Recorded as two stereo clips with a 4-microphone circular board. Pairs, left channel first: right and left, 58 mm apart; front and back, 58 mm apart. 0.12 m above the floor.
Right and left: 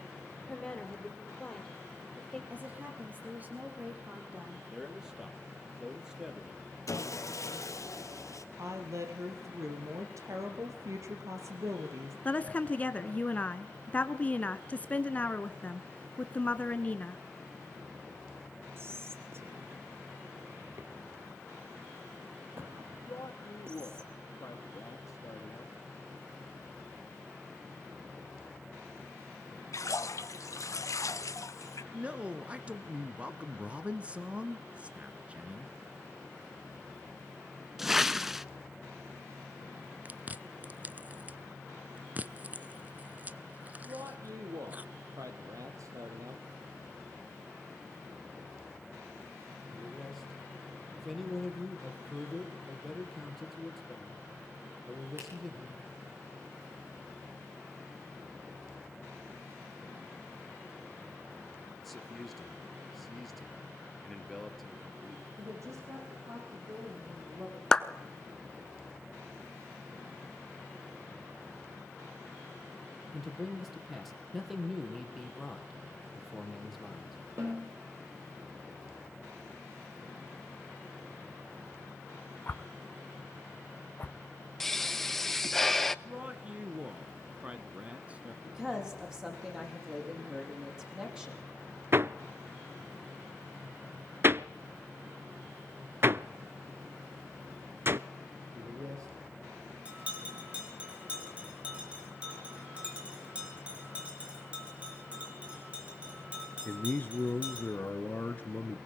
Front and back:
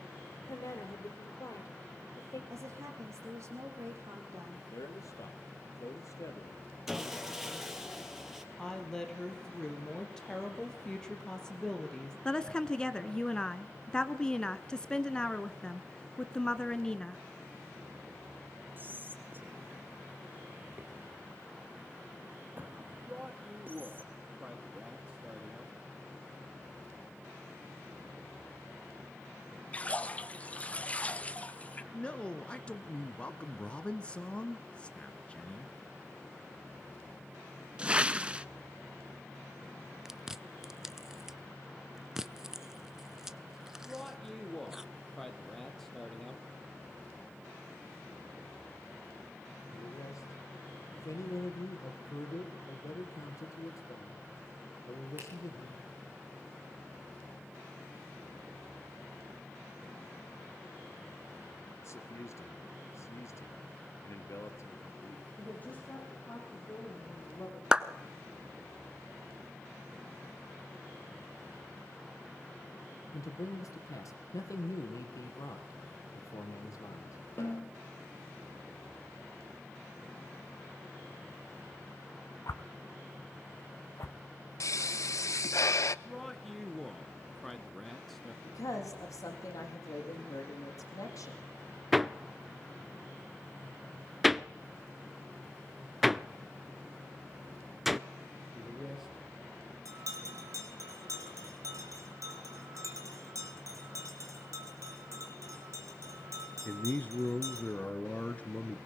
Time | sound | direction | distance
0.5 | a woman speaking | 15° right | 4.5 m
2.5 | a woman speaking | 150° left | 5.5 m
4.7 | a man speaking | 15° left | 3 m
6.9 | sawing | 95° right | 2.5 m
8.6 | a woman speaking | 80° left | 3.5 m
12.2 | a woman speaking | 60° right | 1.1 m
18.8 | whispering | 130° left | 3 m
23.0 | a man speaking | 120° right | 5 m
29.7 | a splash | 65° right | 0.6 m
31.9 | a man speaking | 50° left | 1.2 m
37.8 | a whoosh | 160° left | 0.6 m
40.0 | chewing | 110° left | 0.5 m
43.9 | a man speaking | 85° left | 3 m
49.7 | a man speaking | straight ahead | 4.5 m
55.2 | a finger snap | 135° left | 7 m
61.8 | a man speaking | straight ahead | 2 m
65.4 | a woman speaking | 65° left | 6.5 m
67.7 | a clap | 145° right | 1.2 m
73.1 | a man speaking | 5° left | 4.5 m
77.4 | a snare drum | 50° left | 8.5 m
82.5 | a whoosh | 30° right | 1.7 m
84.6 | a pop | 5° right | 0.6 m
86.0 | a man speaking | 85° left | 1.2 m
88.4 | a woman speaking | 15° left | 6.5 m
91.9 | hammering | 95° left | 0.6 m
98.5 | a man speaking | 100° left | 4.5 m
99.8 | a bell | 160° left | 4 m
106.7 | a man speaking | 50° right | 1.4 m